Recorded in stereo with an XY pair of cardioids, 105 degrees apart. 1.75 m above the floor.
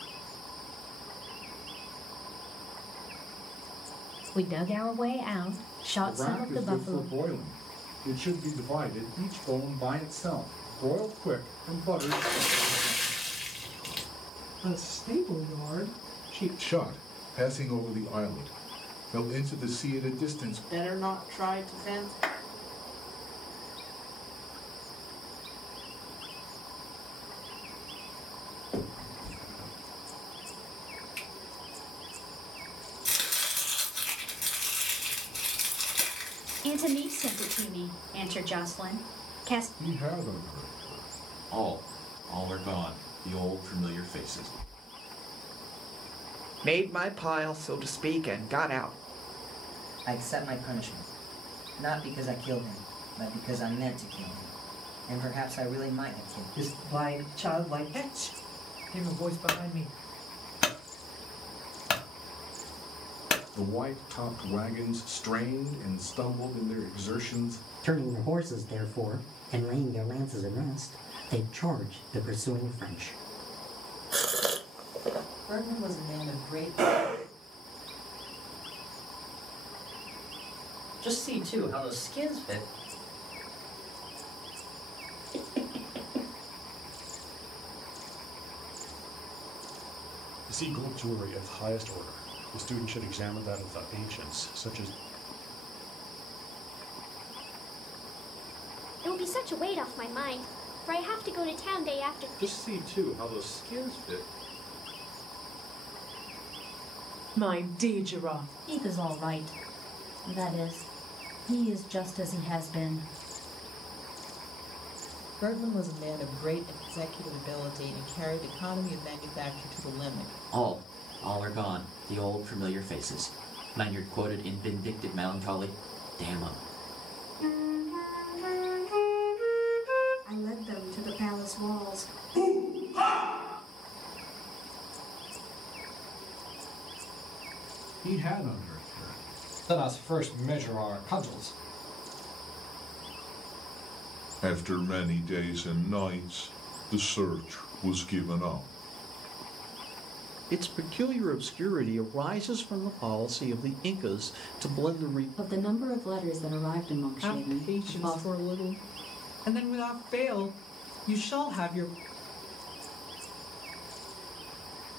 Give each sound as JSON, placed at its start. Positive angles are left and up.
{"t": 4.3, "sound": "a woman speaking", "azimuth_deg": 20, "distance_m": 0.7}
{"t": 6.0, "sound": "a man speaking", "azimuth_deg": -45, "distance_m": 1.2}
{"t": 12.0, "sound": "a splash", "azimuth_deg": 15, "distance_m": 0.8}
{"t": 14.6, "sound": "a woman speaking", "azimuth_deg": -40, "distance_m": 1.8}
{"t": 16.6, "sound": "a man speaking", "azimuth_deg": 5, "distance_m": 1.0}
{"t": 20.7, "sound": "a woman speaking", "azimuth_deg": -15, "distance_m": 1.5}
{"t": 22.2, "sound": "a clap", "azimuth_deg": 15, "distance_m": 2.0}
{"t": 28.7, "sound": "a finger snap", "azimuth_deg": 10, "distance_m": 1.6}
{"t": 33.0, "sound": "chopping", "azimuth_deg": 15, "distance_m": 2.0}
{"t": 36.6, "sound": "a woman speaking", "azimuth_deg": -40, "distance_m": 0.7}
{"t": 39.8, "sound": "a man speaking", "azimuth_deg": 0, "distance_m": 0.7}
{"t": 41.5, "sound": "a man speaking", "azimuth_deg": -30, "distance_m": 1.3}
{"t": 44.6, "sound": "a whoosh", "azimuth_deg": -15, "distance_m": 1.8}
{"t": 46.6, "sound": "a woman speaking", "azimuth_deg": -25, "distance_m": 0.6}
{"t": 50.1, "sound": "a man speaking", "azimuth_deg": -50, "distance_m": 1.4}
{"t": 56.6, "sound": "a man speaking", "azimuth_deg": 15, "distance_m": 2.0}
{"t": 57.9, "sound": "a man speaking", "azimuth_deg": 5, "distance_m": 1.1}
{"t": 59.5, "sound": "a clunk", "azimuth_deg": 55, "distance_m": 1.0}
{"t": 63.5, "sound": "a man speaking", "azimuth_deg": 55, "distance_m": 0.9}
{"t": 67.8, "sound": "a man speaking", "azimuth_deg": -40, "distance_m": 1.0}
{"t": 74.1, "sound": "a gasp", "azimuth_deg": -35, "distance_m": 0.5}
{"t": 75.5, "sound": "a woman speaking", "azimuth_deg": 20, "distance_m": 2.0}
{"t": 76.8, "sound": "a scream", "azimuth_deg": -70, "distance_m": 0.8}
{"t": 81.0, "sound": "a man speaking", "azimuth_deg": -30, "distance_m": 1.5}
{"t": 85.3, "sound": "knocking", "azimuth_deg": -45, "distance_m": 1.0}
{"t": 90.5, "sound": "a man speaking", "azimuth_deg": -50, "distance_m": 0.6}
{"t": 99.0, "sound": "a woman speaking", "azimuth_deg": 25, "distance_m": 0.5}
{"t": 102.4, "sound": "a man speaking", "azimuth_deg": -40, "distance_m": 1.4}
{"t": 107.4, "sound": "a woman speaking", "azimuth_deg": -35, "distance_m": 0.7}
{"t": 108.7, "sound": "a woman speaking", "azimuth_deg": 10, "distance_m": 1.1}
{"t": 115.4, "sound": "a woman speaking", "azimuth_deg": 45, "distance_m": 0.8}
{"t": 120.5, "sound": "a man speaking", "azimuth_deg": -45, "distance_m": 0.9}
{"t": 127.4, "sound": "a flute", "azimuth_deg": 5, "distance_m": 1.9}
{"t": 130.2, "sound": "a woman speaking", "azimuth_deg": 0, "distance_m": 1.8}
{"t": 132.3, "sound": "a shout", "azimuth_deg": 20, "distance_m": 1.9}
{"t": 138.0, "sound": "a man speaking", "azimuth_deg": 65, "distance_m": 1.4}
{"t": 139.7, "sound": "a man speaking", "azimuth_deg": 50, "distance_m": 1.4}
{"t": 144.4, "sound": "a man speaking", "azimuth_deg": 0, "distance_m": 0.8}
{"t": 150.5, "sound": "a man speaking", "azimuth_deg": -50, "distance_m": 0.5}
{"t": 155.4, "sound": "a woman speaking", "azimuth_deg": 5, "distance_m": 1.5}
{"t": 157.2, "sound": "a woman speaking", "azimuth_deg": 50, "distance_m": 0.8}